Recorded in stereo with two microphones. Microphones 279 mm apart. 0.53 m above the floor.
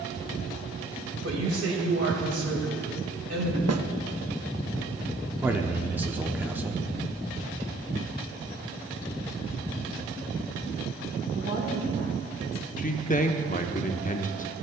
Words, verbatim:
But you say you are conservative. Eminently. Pardon me, Missus Oldcastle. What do you want? To thank my good intentions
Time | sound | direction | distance
1.2 | a man speaking | 60° right (ahead or behind) | 3 m
3.7 | a snare drum | 65° right (ahead or behind) | 0.6 m
5.4 | a man speaking | 5° right (ahead or behind) | 0.7 m
11.3 | a woman speaking | 25° right (ahead or behind) | 3.5 m
12.8 | a man speaking | 30° left (ahead or behind) | 0.7 m